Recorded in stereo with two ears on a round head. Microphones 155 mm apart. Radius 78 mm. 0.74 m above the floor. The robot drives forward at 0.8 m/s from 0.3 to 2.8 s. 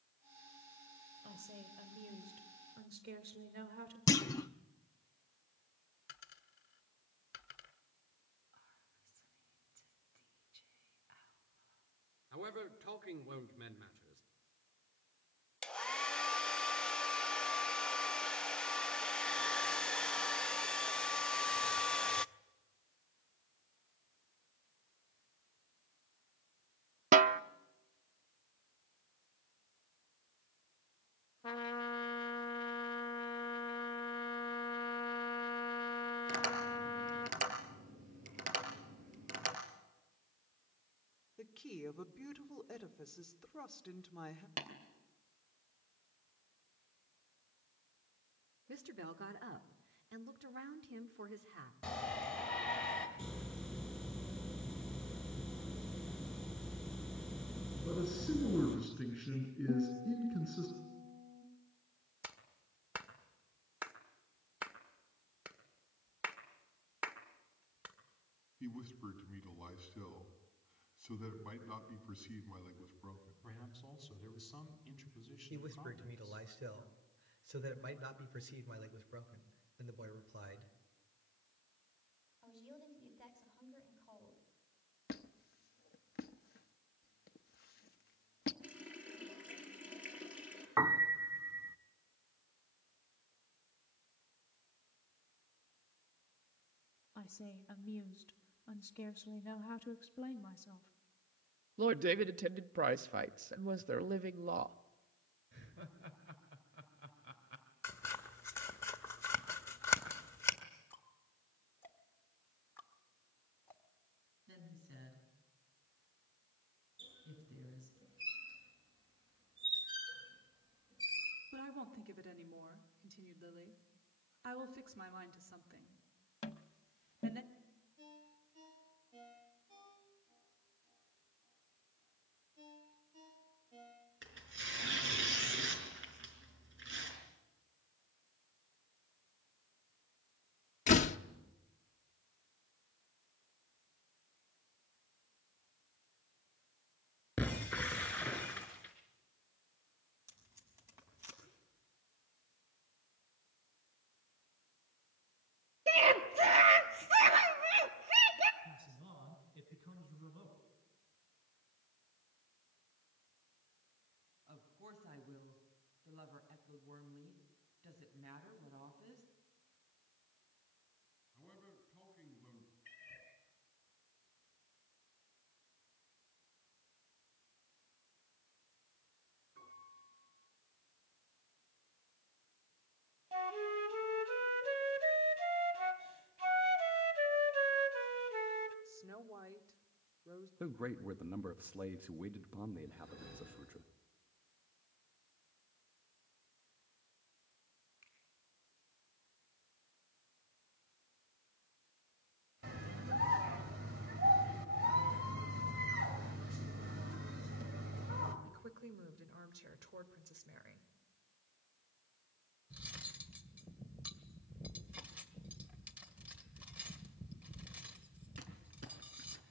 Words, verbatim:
I say, amused, and scarcely know how to begin. However, talking won't mend matters. The key of a beautiful edifice is thrust into my hand. Mister Bell got up and looked around him for his hat. But a similar distinction is inconsistent. He whispered to me to lie still, so that it might not be perceived my leg was broken. Perhaps also there was some interposition. He whispered to me to lie still, so that it might not be perceived my leg was broken. Then the boy replied, I was yielding to the attacks of hunger and cold. I say, amused, and scarcely know how to explain myself. Lord David attended prize fights and was their living law. Then he said, if there is... But I won't think of it any more, continued Lily. I will fix my mind to something. And then... passes on, it becomes remote. Of course I will, the lover echoed warmly. Does it matter what office? However, talking won't. Snow White, Rose... So great were the number of slaves who waited upon the inhabitants of Phutra. He quickly moved an armchair toward Princess Mary.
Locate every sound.
1.2 s a woman speaking: 40° right (ahead or behind), 3 m; by 4.0 s 60° right (ahead or behind), 2 m
4.1 s a clunk: 20° left (ahead or behind), 0.7 m
6.1 s a dropped coin: 60° left (ahead or behind), 1.2 m
8.5 s whispering: 65° right (ahead or behind), 4 m
12.3 s a man speaking: 70° right (ahead or behind), 1.7 m
15.6 s a hair dryer: 5° left (ahead or behind), 0.5 m
27.1 s a snare drum: 45° right (ahead or behind), 0.5 m
31.4 s a trumpet: 25° left (ahead or behind), 0.6 m
36.3 s tapping: 50° right (ahead or behind), 4 m
41.4 s a woman speaking: 5° left (ahead or behind), 1.8 m
44.6 s tapping: 45° right (ahead or behind), 3 m
48.7 s a woman speaking: 70° right (ahead or behind), 1.7 m
51.8 s a shout: 5° left (ahead or behind), 4 m
53.2 s a hiss: centre (ahead or behind), 8.5 m
57.8 s a man speaking: centre (ahead or behind), 8.5 m
59.7 s a guitar: 25° right (ahead or behind), 4 m
62.2 s a clap: 10° right (ahead or behind), 1.8 m
68.6 s a man speaking: 5° right (ahead or behind), 4.5 m
73.4 s a man speaking: centre (ahead or behind), 6 m
75.5 s a man speaking: 75° right (ahead or behind), 2.5 m
82.4 s a woman speaking: 5° right (ahead or behind), 5 m
85.1 s a squeak: 60° left (ahead or behind), 0.8 m
88.6 s a running tap: 10° right (ahead or behind), 8 m
90.8 s a piano: 15° right (ahead or behind), 1.0 m
97.2 s a woman speaking: 15° left (ahead or behind), 1.3 m
101.8 s a woman speaking: 50° right (ahead or behind), 0.6 m
105.5 s laughter: 70° right (ahead or behind), 2.5 m
107.8 s scissors: 15° left (ahead or behind), 2.0 m
110.9 s ticking: 15° left (ahead or behind), 2 m
114.5 s a woman speaking: 75° right (ahead or behind), 7 m
117.0 s a squeak: 25° right (ahead or behind), 10 m
121.5 s a woman speaking: 60° right (ahead or behind), 2 m
126.4 s tapping: 40° left (ahead or behind), 0.9 m
128.0 s a ringtone: 25° right (ahead or behind), 8 m
134.2 s tearing paper: 75° right (ahead or behind), 5.5 m
140.9 s a door slam: 45° left (ahead or behind), 0.8 m
147.4 s breaking glass: 5° left (ahead or behind), 5.5 m
150.3 s tape being pulled: 15° right (ahead or behind), 7 m
155.9 s a scream: 40° right (ahead or behind), 1.8 m
158.6 s a man speaking: 30° right (ahead or behind), 8.5 m
164.5 s a woman speaking: 45° right (ahead or behind), 5 m
171.3 s a man speaking: 5° left (ahead or behind), 6.5 m
172.8 s a cat meowing: 5° left (ahead or behind), 4.5 m
179.6 s a piano: 60° right (ahead or behind), 9 m
183.3 s a flute: 35° right (ahead or behind), 1.8 m
188.8 s a woman speaking: 20° right (ahead or behind), 1.5 m
190.6 s a man speaking: 10° right (ahead or behind), 1.0 m
192.8 s a whoosh: 60° right (ahead or behind), 5.5 m
198.0 s a finger snap: 15° right (ahead or behind), 7.5 m
202.6 s a scream: 70° right (ahead or behind), 4.5 m
208.4 s a woman speaking: 70° right (ahead or behind), 2.5 m
212.7 s cutlery clinking: 10° right (ahead or behind), 2 m
218.4 s crumpling: 55° right (ahead or behind), 3.5 m